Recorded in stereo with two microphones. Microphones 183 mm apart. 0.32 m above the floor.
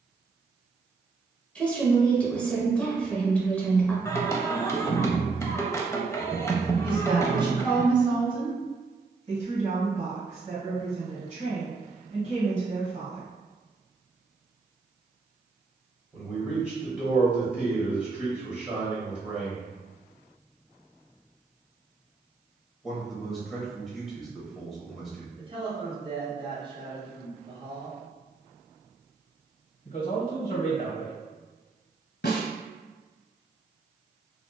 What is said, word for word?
Tristram believed it was certain death for him to return to Upmeads. "Is that what you call it, Miss Alden?" They threw down the box that represented a train, and came in to their father. When we reached the door of the theatre, the streets were shining with rain. One of the most dreadful duties that falls almost in. The telephone's dead, Dad shouted from the hall. Because all tubes are made that way.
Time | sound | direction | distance
1.6 | a woman speaking | 5° left (ahead or behind) | 0.9 m
4.0 | singing | 15° left (ahead or behind) | 0.5 m
6.8 | a woman speaking | 25° right (ahead or behind) | 1.2 m
9.3 | a woman speaking | 35° right (ahead or behind) | 1.5 m
16.1 | a man speaking | 5° right (ahead or behind) | 1.4 m
22.8 | a man speaking | centre (ahead or behind) | 1.2 m
25.4 | a man speaking | 30° right (ahead or behind) | 1.7 m
29.9 | a man speaking | 45° left (ahead or behind) | 1.3 m
32.2 | a snare drum | 70° left (ahead or behind) | 0.9 m